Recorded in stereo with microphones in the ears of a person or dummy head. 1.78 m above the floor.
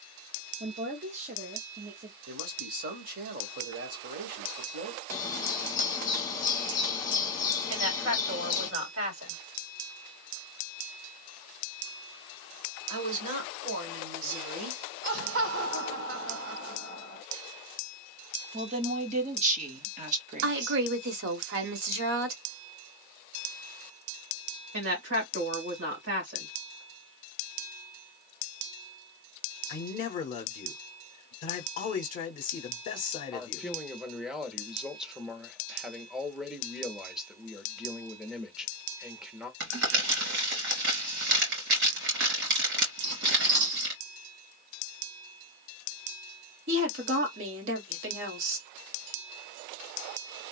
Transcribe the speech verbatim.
When boiled with sugar, it makes a... There must be some channel for their aspirations to flow. And that trap door was not fastened. I was not born in Missouri. Well, then why didn't she? Asked Grace. I agree with this old friend, Missus Gerard. And that trap door was not fastened. I never loved you, but I've always tried to see the best side our of you. Our feeling of unreality results from our having already realized that we are dealing with an image and cannot... He had forgot me and everything else.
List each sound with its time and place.
0.6 s a woman speaking: 40° right (ahead or behind), 0.8 m
2.3 s a man speaking: 50° right (ahead or behind), 1.1 m
5.1 s a bird: 20° left (ahead or behind), 1.0 m
7.7 s a woman speaking: 75° right (ahead or behind), 2.5 m
12.9 s a woman speaking: 75° right (ahead or behind), 2.5 m
15.0 s laughter: 70° right (ahead or behind), 1.8 m
18.5 s a woman speaking: 45° right (ahead or behind), 1.3 m
20.4 s a woman speaking: 70° right (ahead or behind), 0.9 m
24.7 s a woman speaking: 80° right, 1.9 m
29.7 s a man speaking: 50° left (ahead or behind), 0.7 m
33.3 s a man speaking: 5° right (ahead or behind), 0.8 m
39.6 s crumpling: 70° right (ahead or behind), 2.5 m
43.0 s cutlery clinking: 55° right (ahead or behind), 1.9 m
46.7 s a woman speaking: 70° right (ahead or behind), 1.7 m